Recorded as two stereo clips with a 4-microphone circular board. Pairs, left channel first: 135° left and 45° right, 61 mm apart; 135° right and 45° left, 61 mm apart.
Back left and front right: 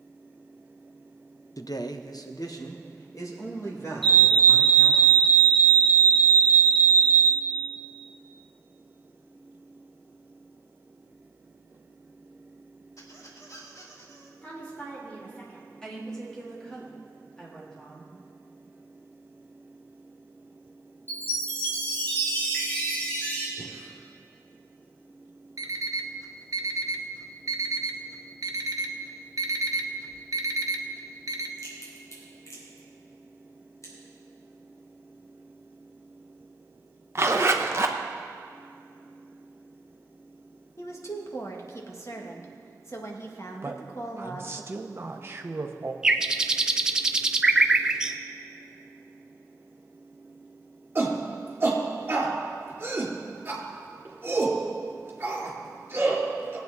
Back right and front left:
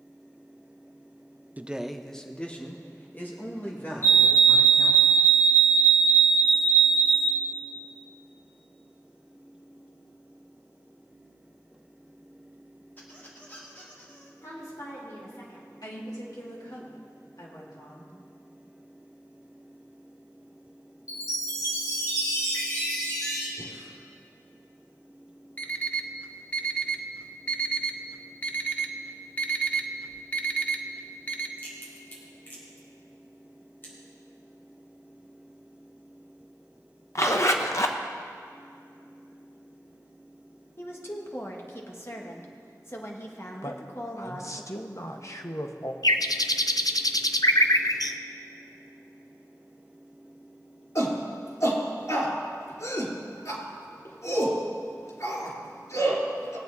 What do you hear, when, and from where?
1.6 s a man speaking: 110° left, 0.6 m; by 5.0 s 175° left, 4 m
4.0 s a fire alarm: 145° right, 1.5 m
13.0 s a squeak: 165° left, 2.5 m
14.4 s a woman speaking: 160° right, 5 m
15.8 s a woman speaking: 145° right, 3.5 m
21.1 s a chime: 165° right, 3.5 m
23.6 s breathing: 120° right, 3.5 m
25.6 s an alarm clock: 70° right, 1.0 m
31.6 s a crack: 170° left, 4 m
37.1 s a zipper: 95° right, 0.9 m
40.8 s a woman speaking: 175° left, 1.6 m
43.6 s a man speaking: 95° right, 1.1 m
46.0 s a bird: 125° right, 0.6 m
51.0 s a shout: 100° right, 3.5 m